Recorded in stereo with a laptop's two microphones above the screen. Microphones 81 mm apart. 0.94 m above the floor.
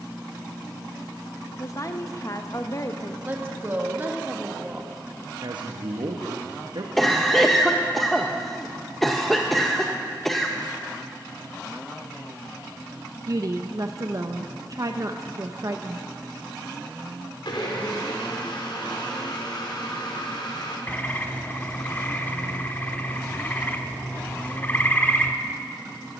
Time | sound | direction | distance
1.6 | a woman speaking | 40° left (ahead or behind) | 0.8 m
3.2 | a woman speaking | 25° right (ahead or behind) | 1.1 m
5.4 | a man speaking | 65° right (ahead or behind) | 0.9 m
7.0 | a cough | 5° left (ahead or behind) | 0.6 m
13.3 | a woman speaking | 45° right (ahead or behind) | 0.7 m
17.4 | a blender | 70° left (ahead or behind) | 3 m
20.9 | a bird | 20° left (ahead or behind) | 1.0 m